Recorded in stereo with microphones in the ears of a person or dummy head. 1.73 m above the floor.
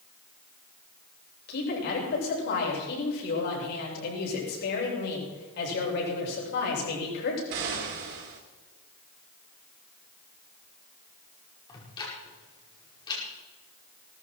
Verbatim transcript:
Keep an adequate supply of heating fuel on hand and use it sparingly, as your regular supplies may be curtailed.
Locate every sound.
1.5 s a woman speaking: 65° left (ahead or behind), 7.5 m
7.5 s an explosion: 45° right (ahead or behind), 1.6 m
11.7 s ticking: 25° left (ahead or behind), 5 m